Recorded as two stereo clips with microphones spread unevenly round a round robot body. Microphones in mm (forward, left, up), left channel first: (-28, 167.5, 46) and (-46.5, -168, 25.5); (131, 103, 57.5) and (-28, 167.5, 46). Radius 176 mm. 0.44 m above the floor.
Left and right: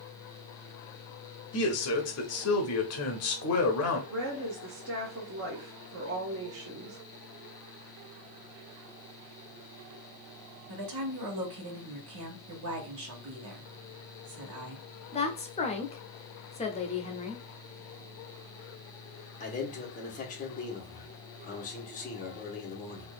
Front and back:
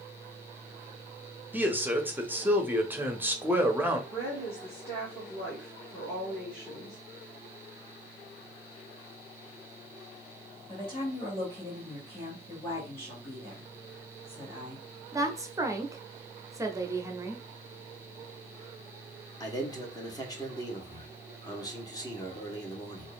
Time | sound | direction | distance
1.5 | a man speaking | 90° left | 1.0 m
4.1 | a woman speaking | 95° right | 1.3 m
10.7 | a woman speaking | 85° right | 1.5 m
15.1 | a woman speaking | 135° left | 0.9 m
19.4 | a man speaking | 35° left | 1.4 m